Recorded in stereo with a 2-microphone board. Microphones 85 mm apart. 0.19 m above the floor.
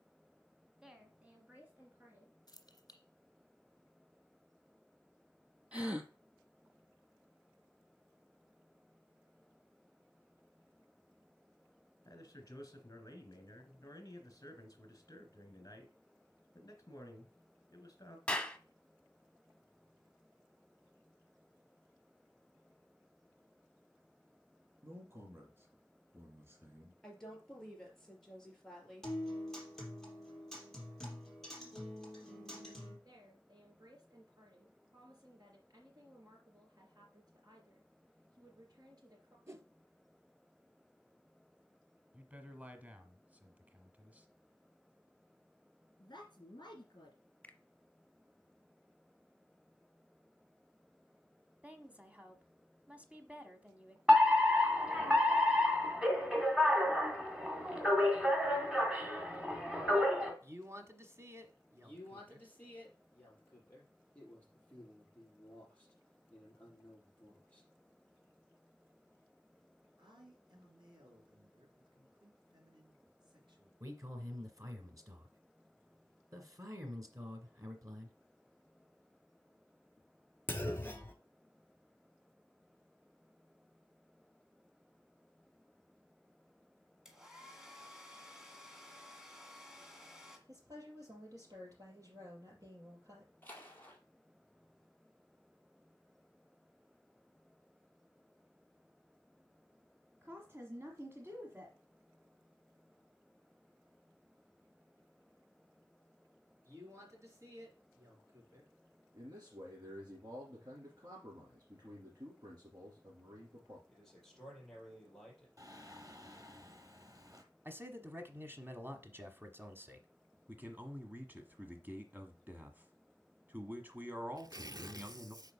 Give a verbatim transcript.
There, they embraced and parted. Neither Sir Joseph nor Lady Maynard, nor any of the servants were disturbed during the night, but next morning it was found... No comments, one was saying. I don't believe it, said Josie flatly. There, they embraced and parted, promising that if anything remarkable had happened to either, he would return to the cross. You'd better lie down, said the Countess. That's mighty good. Things, I hope, must be better than you expect. This is a fire. Await further instructions. Await. You wanted to see it. Yelled you Cooper. wanted to see it. Yelled Cooper. It was the feeling of being lost in an unknown forest. I am a male in a group with complete feminine sexuality. We call him the fireman's dog. The fireman's dog, I replied. His pleasure was only disturbed by his row not being well cut. Cost has nothing to do with it. You wanted to see it, yelled Cooper. In this way, there has evolved a kind of compromise between the two principles of Marie Poupon. It is extraordinarily light. I say that the recognition meant a lot to Jeff for its own sake. We can only reach it through the gate of death, to which we are all taken, young and old.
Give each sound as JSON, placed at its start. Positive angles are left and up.
{"t": 0.8, "sound": "a woman speaking", "side_deg": -5, "distance_m": 1.0}
{"t": 2.5, "sound": "keys jangling", "side_deg": 50, "distance_m": 1.5}
{"t": 5.7, "sound": "a gasp", "side_deg": -15, "distance_m": 1.0}
{"t": 12.1, "sound": "a man speaking", "side_deg": 40, "distance_m": 2.5}
{"t": 18.3, "sound": "a clap", "side_deg": 10, "distance_m": 0.8}
{"t": 24.8, "sound": "a man speaking", "side_deg": -30, "distance_m": 3.0}
{"t": 27.0, "sound": "a woman speaking", "side_deg": 5, "distance_m": 4.0}
{"t": 29.0, "sound": "a guitar", "side_deg": 5, "distance_m": 5.0}
{"t": 33.0, "sound": "a woman speaking", "side_deg": -50, "distance_m": 3.5}
{"t": 39.5, "sound": "a whoosh", "side_deg": -35, "distance_m": 0.8}
{"t": 42.1, "sound": "a man speaking", "side_deg": -20, "distance_m": 1.2}
{"t": 46.0, "sound": "a woman speaking", "side_deg": 55, "distance_m": 2.5}
{"t": 47.4, "sound": "a finger snap", "side_deg": 15, "distance_m": 0.8}
{"t": 51.6, "sound": "a woman speaking", "side_deg": -15, "distance_m": 1.1}
{"t": 54.1, "sound": "a fire alarm", "side_deg": -10, "distance_m": 2.0}
{"t": 60.4, "sound": "a man speaking", "side_deg": -35, "distance_m": 1.2}
{"t": 61.8, "sound": "a man speaking", "side_deg": 20, "distance_m": 4.0}
{"t": 64.2, "sound": "a man speaking", "side_deg": 15, "distance_m": 4.5}
{"t": 70.0, "sound": "a man speaking", "side_deg": -60, "distance_m": 3.0}
{"t": 73.8, "sound": "a man speaking", "side_deg": -40, "distance_m": 1.7}
{"t": 80.5, "sound": "a clunk", "side_deg": 25, "distance_m": 1.0}
{"t": 87.0, "sound": "a hair dryer", "side_deg": -5, "distance_m": 1.8}
{"t": 90.5, "sound": "a woman speaking", "side_deg": -45, "distance_m": 4.0}
{"t": 93.4, "sound": "a splash", "side_deg": 25, "distance_m": 2.0}
{"t": 100.2, "sound": "a woman speaking", "side_deg": -30, "distance_m": 1.5}
{"t": 106.7, "sound": "a man speaking", "side_deg": -35, "distance_m": 4.0}
{"t": 109.1, "sound": "a man speaking", "side_deg": -50, "distance_m": 3.0}
{"t": 113.9, "sound": "a man speaking", "side_deg": 5, "distance_m": 5.0}
{"t": 115.6, "sound": "singing", "side_deg": -40, "distance_m": 1.1}
{"t": 117.7, "sound": "a man speaking", "side_deg": -25, "distance_m": 1.1}
{"t": 120.5, "sound": "a man speaking", "side_deg": -20, "distance_m": 1.1}
{"t": 124.3, "sound": "tearing paper", "side_deg": -45, "distance_m": 0.6}